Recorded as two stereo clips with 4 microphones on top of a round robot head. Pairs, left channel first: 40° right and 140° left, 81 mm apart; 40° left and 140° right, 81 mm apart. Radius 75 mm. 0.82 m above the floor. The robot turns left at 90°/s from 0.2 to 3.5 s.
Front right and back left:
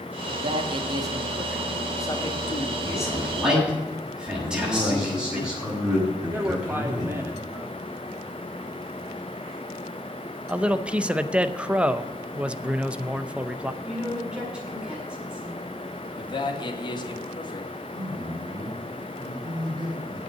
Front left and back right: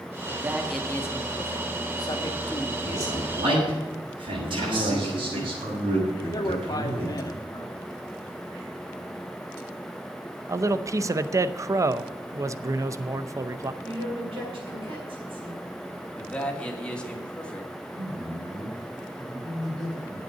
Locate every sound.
0.3 s a man speaking: 165° left, 1.3 m; by 2.7 s 55° right, 1.3 m
2.8 s a man speaking: 85° right, 7.5 m; by 5.4 s 145° right, 7.5 m
4.4 s a man speaking: 140° right, 7 m
6.3 s a man speaking: 75° left, 2 m
10.5 s a man speaking: 150° right, 0.8 m
13.8 s a woman speaking: 140° right, 7.5 m
16.2 s a man speaking: 40° right, 2.5 m
17.9 s a man speaking: 175° left, 4.5 m